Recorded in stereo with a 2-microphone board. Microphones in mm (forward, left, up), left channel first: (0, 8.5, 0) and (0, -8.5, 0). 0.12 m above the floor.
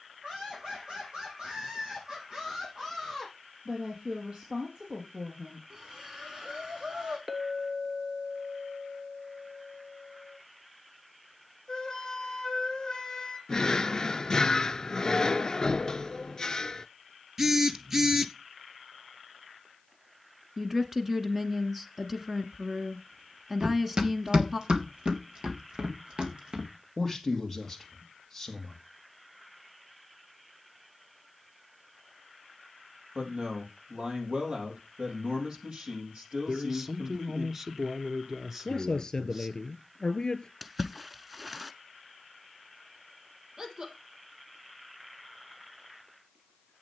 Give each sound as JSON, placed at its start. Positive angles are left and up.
{"t": 0.2, "sound": "laughter", "side_deg": -65, "distance_m": 7.0}
{"t": 3.6, "sound": "a woman speaking", "side_deg": -70, "distance_m": 3.0}
{"t": 5.7, "sound": "a splash", "side_deg": -65, "distance_m": 2.5}
{"t": 7.3, "sound": "a clink", "side_deg": -20, "distance_m": 1.3}
{"t": 11.7, "sound": "a flute", "side_deg": 40, "distance_m": 3.0}
{"t": 13.5, "sound": "a drawer", "side_deg": 45, "distance_m": 0.5}
{"t": 17.4, "sound": "a phone buzzing", "side_deg": -25, "distance_m": 0.8}
{"t": 20.6, "sound": "a woman speaking", "side_deg": -20, "distance_m": 1.2}
{"t": 23.6, "sound": "running footsteps", "side_deg": -50, "distance_m": 2.0}
{"t": 27.0, "sound": "a man speaking", "side_deg": -5, "distance_m": 3.5}
{"t": 33.1, "sound": "a man speaking", "side_deg": -75, "distance_m": 6.0}
{"t": 36.5, "sound": "a man speaking", "side_deg": -30, "distance_m": 1.4}
{"t": 38.6, "sound": "a man speaking", "side_deg": 45, "distance_m": 2.5}
{"t": 40.6, "sound": "a splash", "side_deg": -10, "distance_m": 0.7}
{"t": 43.6, "sound": "a woman speaking", "side_deg": -40, "distance_m": 4.0}